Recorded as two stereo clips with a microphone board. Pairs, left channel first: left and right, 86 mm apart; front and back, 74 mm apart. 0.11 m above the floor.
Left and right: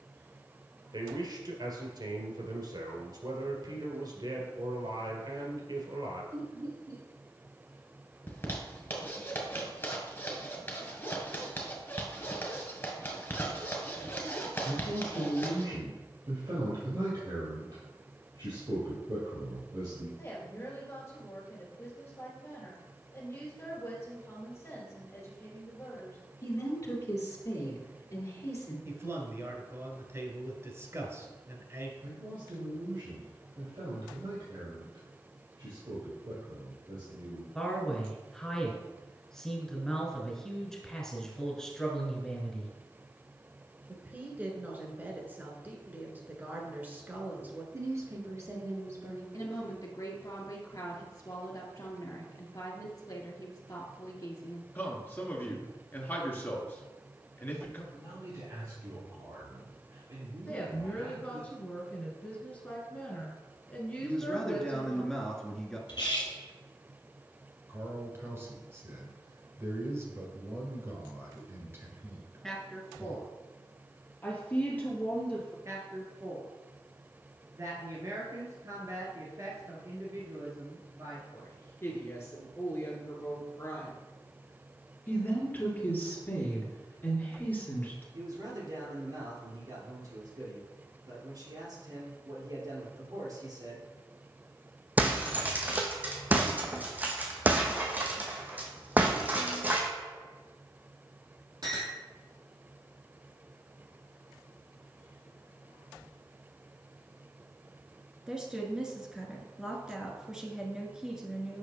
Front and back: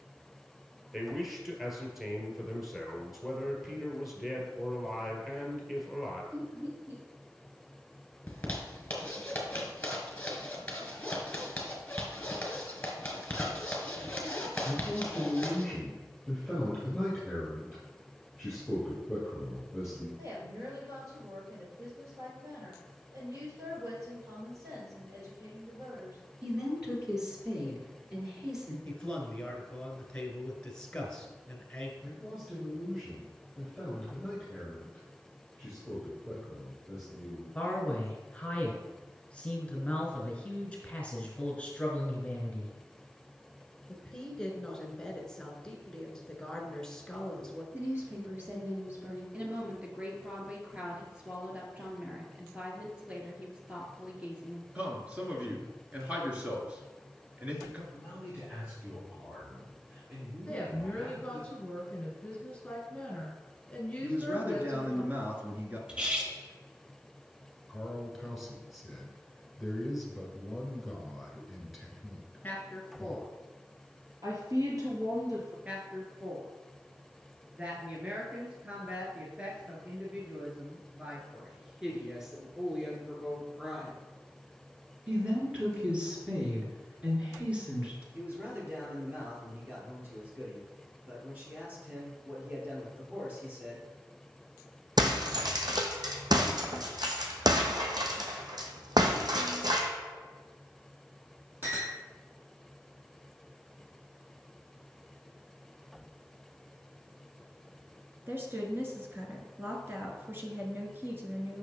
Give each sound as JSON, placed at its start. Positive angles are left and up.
{"t": 0.9, "sound": "a man speaking", "azimuth_deg": -95, "distance_m": 1.8}
{"t": 6.3, "sound": "laughter", "azimuth_deg": -120, "distance_m": 3.0}
{"t": 8.3, "sound": "a zipper", "azimuth_deg": 55, "distance_m": 1.4}
{"t": 14.7, "sound": "a man speaking", "azimuth_deg": -95, "distance_m": 2.5}
{"t": 20.2, "sound": "a woman speaking", "azimuth_deg": 145, "distance_m": 3.0}
{"t": 26.4, "sound": "a woman speaking", "azimuth_deg": 100, "distance_m": 2.0}
{"t": 28.9, "sound": "a man speaking", "azimuth_deg": -70, "distance_m": 1.3}
{"t": 32.0, "sound": "a man speaking", "azimuth_deg": -95, "distance_m": 2.5}
{"t": 37.5, "sound": "a man speaking", "azimuth_deg": 20, "distance_m": 1.4}
{"t": 43.9, "sound": "a woman speaking", "azimuth_deg": -65, "distance_m": 1.2}
{"t": 47.7, "sound": "a woman speaking", "azimuth_deg": -125, "distance_m": 2.0}
{"t": 49.3, "sound": "a woman speaking", "azimuth_deg": 110, "distance_m": 1.7}
{"t": 54.8, "sound": "a man speaking", "azimuth_deg": 125, "distance_m": 1.3}
{"t": 57.9, "sound": "a man speaking", "azimuth_deg": -125, "distance_m": 2.5}
{"t": 60.5, "sound": "a woman speaking", "azimuth_deg": 45, "distance_m": 1.8}
{"t": 64.0, "sound": "a man speaking", "azimuth_deg": 160, "distance_m": 1.2}
{"t": 65.9, "sound": "cutlery clinking", "azimuth_deg": 110, "distance_m": 1.5}
{"t": 67.7, "sound": "a man speaking", "azimuth_deg": -90, "distance_m": 1.8}
{"t": 72.4, "sound": "a man speaking", "azimuth_deg": 10, "distance_m": 1.3}
{"t": 74.2, "sound": "a woman speaking", "azimuth_deg": 155, "distance_m": 2.5}
{"t": 75.7, "sound": "a man speaking", "azimuth_deg": -115, "distance_m": 1.5}
{"t": 81.3, "sound": "a woman speaking", "azimuth_deg": 105, "distance_m": 1.7}
{"t": 85.1, "sound": "a woman speaking", "azimuth_deg": 125, "distance_m": 1.8}
{"t": 88.1, "sound": "a man speaking", "azimuth_deg": -115, "distance_m": 2.5}
{"t": 95.0, "sound": "breaking glass", "azimuth_deg": -160, "distance_m": 1.2}
{"t": 101.6, "sound": "a clink", "azimuth_deg": -120, "distance_m": 1.9}
{"t": 108.3, "sound": "a woman speaking", "azimuth_deg": -165, "distance_m": 1.3}